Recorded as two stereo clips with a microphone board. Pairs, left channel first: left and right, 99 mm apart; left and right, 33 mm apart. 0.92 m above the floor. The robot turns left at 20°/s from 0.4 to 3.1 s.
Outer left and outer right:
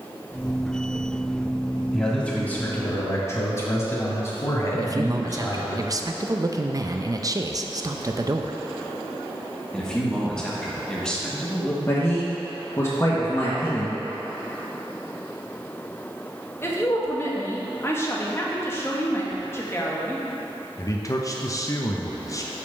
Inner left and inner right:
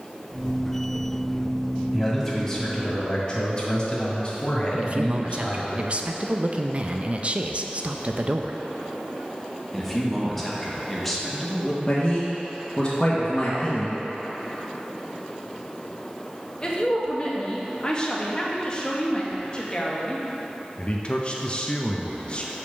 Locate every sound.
1.9 s a man speaking: 5° left (ahead or behind), 1.7 m; by 5.8 s 30° left (ahead or behind), 1.7 m
4.8 s a man speaking: 40° right (ahead or behind), 0.5 m
9.7 s a man speaking: 5° left (ahead or behind), 1.5 m
11.9 s a man speaking: 30° left (ahead or behind), 1.2 m
16.6 s a woman speaking: 25° left (ahead or behind), 1.3 m
20.8 s a man speaking: 35° left (ahead or behind), 0.8 m